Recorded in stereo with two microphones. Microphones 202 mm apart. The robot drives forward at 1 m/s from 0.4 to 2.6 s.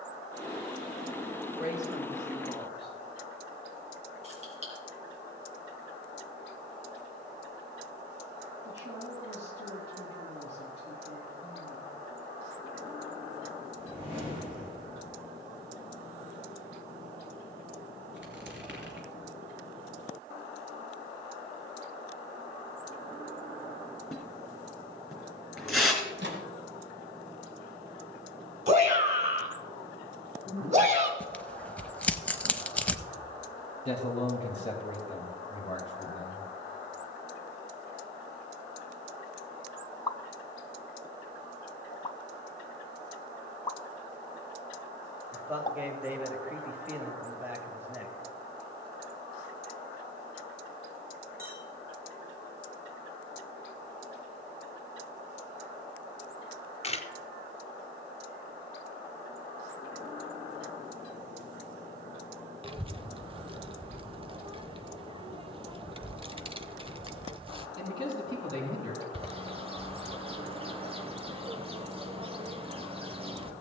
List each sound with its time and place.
1.6 s a woman speaking: 5° right (ahead or behind), 1.4 m; by 2.9 s centre (ahead or behind), 2 m
4.2 s keys jangling: 35° right (ahead or behind), 3 m
8.6 s a woman speaking: 60° right (ahead or behind), 3.5 m
13.8 s a whoosh: 25° right (ahead or behind), 4 m
18.2 s a squeak: 60° right (ahead or behind), 2.5 m
24.1 s a splash: 5° right (ahead or behind), 3.5 m
26.0 s a microwave: 60° right (ahead or behind), 1.7 m
28.7 s a shout: 35° right (ahead or behind), 2.5 m
31.2 s tearing paper: 5° left (ahead or behind), 0.6 m
33.9 s a man speaking: 25° left (ahead or behind), 1.3 m
40.1 s a pop: 20° left (ahead or behind), 0.6 m
45.3 s a man speaking: 10° right (ahead or behind), 1.5 m
51.4 s a clink: 50° right (ahead or behind), 2 m
56.8 s a camera shutter: 30° left (ahead or behind), 0.9 m
62.6 s a child speaking: 25° right (ahead or behind), 0.6 m
67.8 s a man speaking: 25° right (ahead or behind), 3.5 m
69.1 s a bird: 25° right (ahead or behind), 0.8 m